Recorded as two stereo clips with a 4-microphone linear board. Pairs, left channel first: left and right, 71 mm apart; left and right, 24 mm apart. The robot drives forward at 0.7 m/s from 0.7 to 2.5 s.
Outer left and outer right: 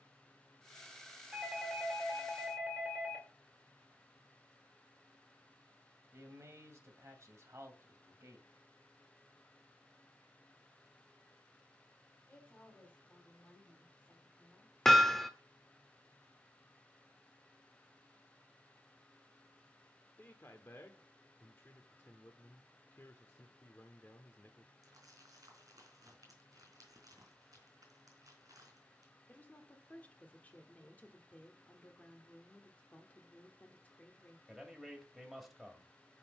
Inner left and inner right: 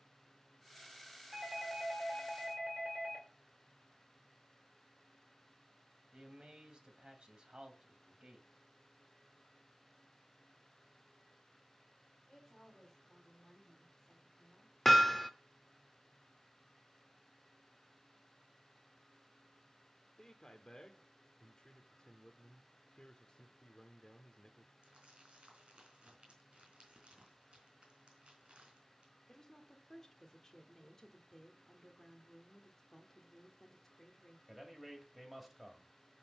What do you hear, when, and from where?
1.3 s a doorbell: 10° right (ahead or behind), 2.0 m
6.1 s a man speaking: 40° right (ahead or behind), 2 m
12.3 s a woman speaking: 15° left (ahead or behind), 2 m
14.8 s hammering: 5° left (ahead or behind), 0.7 m
20.2 s a man speaking: 35° left (ahead or behind), 1.0 m
24.8 s crumpling: 55° right (ahead or behind), 3.5 m
29.3 s a woman speaking: 25° left (ahead or behind), 1.1 m
34.5 s a man speaking: centre (ahead or behind), 2 m